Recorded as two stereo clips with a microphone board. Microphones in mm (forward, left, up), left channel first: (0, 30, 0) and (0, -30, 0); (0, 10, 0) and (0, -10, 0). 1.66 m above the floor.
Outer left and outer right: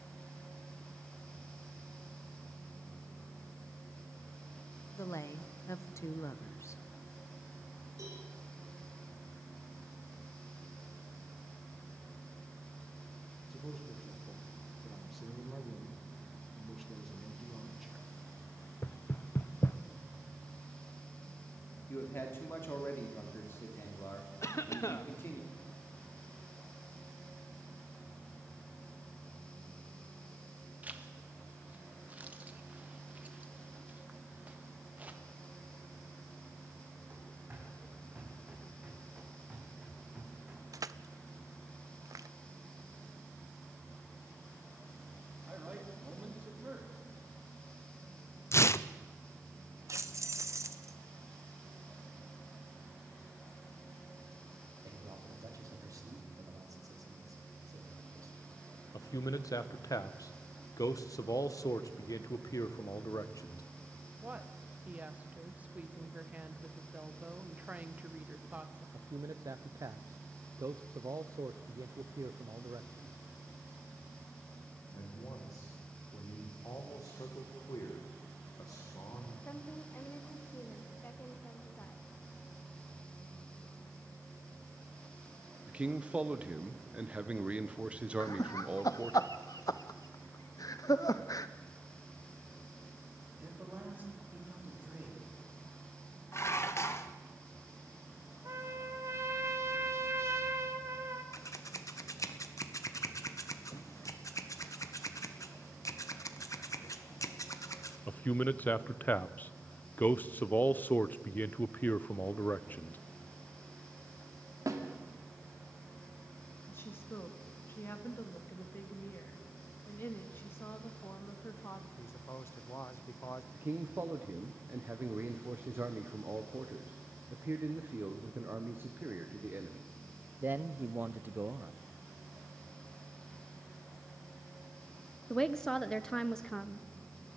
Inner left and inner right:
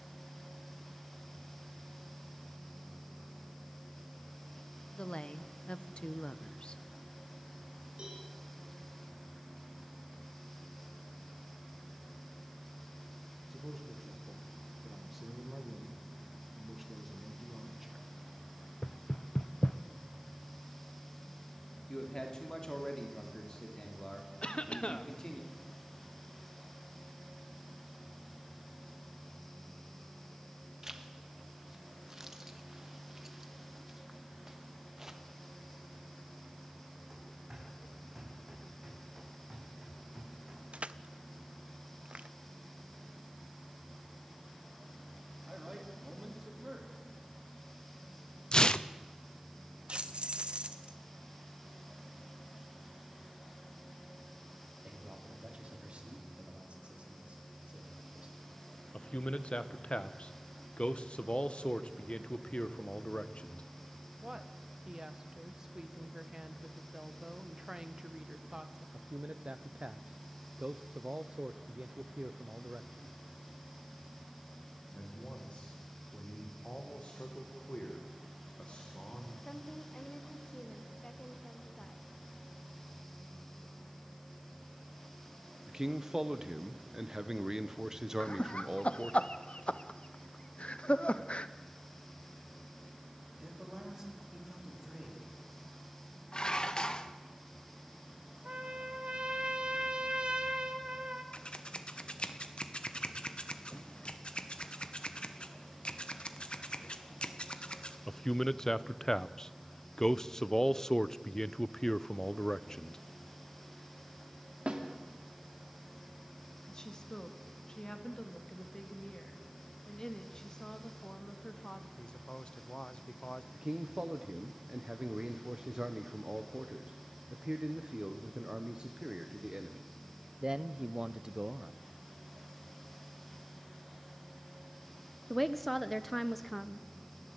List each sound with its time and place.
5.0 s a woman speaking: 50° left (ahead or behind), 0.8 m
8.0 s a cowbell: 60° right (ahead or behind), 8 m
13.5 s a man speaking: centre (ahead or behind), 1.8 m
18.8 s knocking: 35° left (ahead or behind), 0.5 m
21.9 s a man speaking: 40° left (ahead or behind), 3 m
24.4 s a cough: 55° left (ahead or behind), 1.2 m
30.8 s a zipper: 25° right (ahead or behind), 1.5 m
37.1 s running footsteps: 25° right (ahead or behind), 6 m; by 40.6 s 15° right (ahead or behind), 7 m
40.7 s crushing: 75° right (ahead or behind), 0.6 m
45.5 s a man speaking: 15° right (ahead or behind), 2.5 m
48.5 s tearing paper: 50° left (ahead or behind), 0.5 m
49.9 s keys jangling: 55° right (ahead or behind), 1.0 m
54.8 s a man speaking: 70° right (ahead or behind), 4 m
58.9 s a man speaking: 70° left (ahead or behind), 1.1 m
64.2 s a woman speaking: 25° right (ahead or behind), 1.4 m
68.9 s a man speaking: 70° right (ahead or behind), 0.6 m
74.9 s a man speaking: 75° left (ahead or behind), 2 m
79.5 s a woman speaking: 35° left (ahead or behind), 1.4 m
85.7 s a man speaking: 20° right (ahead or behind), 1.0 m
88.2 s laughter: 75° left (ahead or behind), 0.7 m
93.4 s a man speaking: 30° right (ahead or behind), 4.5 m
96.3 s dishes clattering: 45° left (ahead or behind), 1.0 m
98.5 s a trumpet: 50° right (ahead or behind), 1.6 m
101.3 s scissors: 60° left (ahead or behind), 1.2 m
108.1 s a man speaking: 30° left (ahead or behind), 0.6 m
114.7 s a snare drum: 65° right (ahead or behind), 2.5 m
116.7 s a woman speaking: 40° left (ahead or behind), 1.9 m
122.0 s a man speaking: 45° left (ahead or behind), 0.8 m
123.5 s a man speaking: 40° right (ahead or behind), 1.0 m
130.4 s a man speaking: 35° right (ahead or behind), 0.5 m
135.3 s a woman speaking: 10° left (ahead or behind), 0.6 m